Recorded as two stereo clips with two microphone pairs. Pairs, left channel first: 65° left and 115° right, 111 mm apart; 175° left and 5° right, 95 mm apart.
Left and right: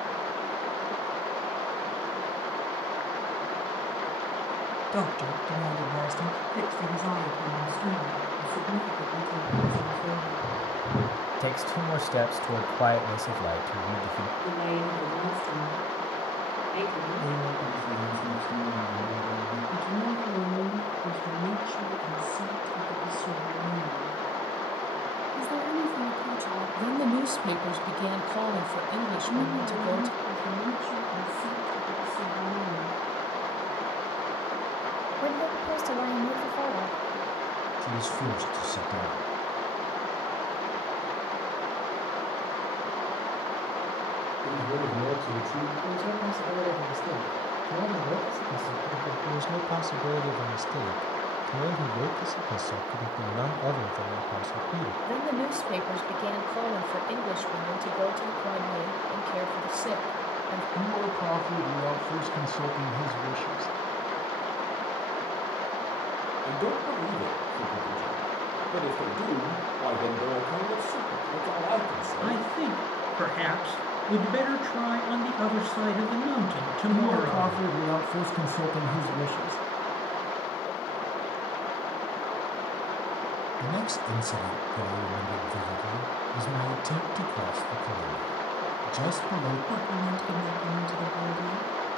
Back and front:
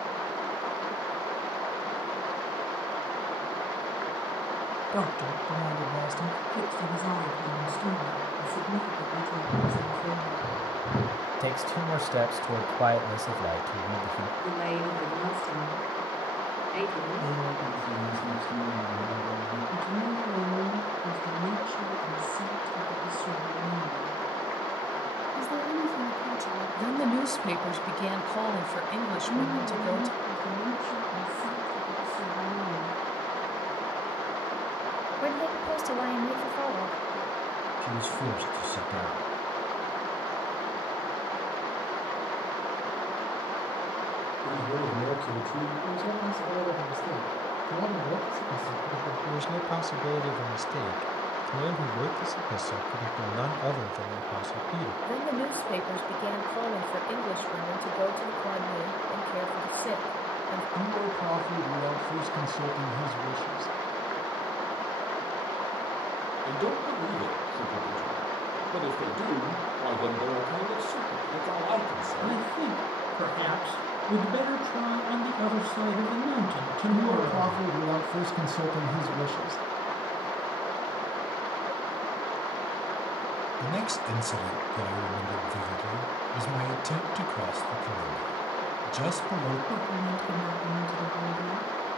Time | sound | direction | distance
4.9 | a woman speaking | 140° left | 1.4 m
9.5 | a crack | 145° left | 3 m
11.4 | a man speaking | 20° left | 1.5 m
14.4 | a woman speaking | 85° left | 4 m
17.2 | a man speaking | 10° right | 8 m
19.7 | a woman speaking | 20° left | 4.5 m
25.4 | a woman speaking | 50° right | 1.7 m
26.8 | a woman speaking | 100° right | 1.4 m
29.1 | a woman speaking | 125° right | 3 m
35.2 | a woman speaking | 90° left | 1.0 m
37.8 | a man speaking | 60° left | 1.8 m
44.4 | a man speaking | 170° right | 6 m
45.8 | a man speaking | 165° right | 9 m
49.2 | a man speaking | 100° right | 1.2 m
55.0 | a woman speaking | 175° right | 1.2 m
60.8 | a man speaking | 15° right | 1.7 m
66.4 | a man speaking | 5° right | 7.5 m
72.2 | a man speaking | 35° right | 5 m
76.9 | a man speaking | 5° right | 1.9 m
83.6 | a man speaking | 90° left | 1.7 m
89.7 | a woman speaking | 75° right | 3 m